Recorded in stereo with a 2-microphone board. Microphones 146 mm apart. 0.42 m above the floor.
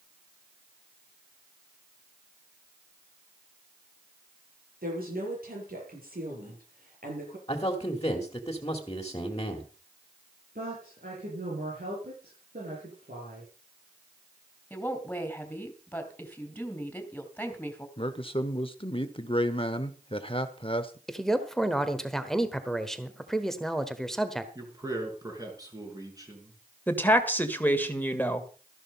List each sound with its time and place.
4.8 s a woman speaking: 85° right, 9 m; by 7.4 s 80° right, 7 m
7.5 s a man speaking: 25° left (ahead or behind), 2 m
10.6 s a woman speaking: 80° right, 6 m
14.7 s a woman speaking: 10° left (ahead or behind), 3.5 m
18.0 s a man speaking: 35° left (ahead or behind), 1.0 m
21.1 s a man speaking: centre (ahead or behind), 1.3 m
24.6 s a man speaking: 25° right (ahead or behind), 6 m
26.9 s a woman speaking: 10° left (ahead or behind), 1.8 m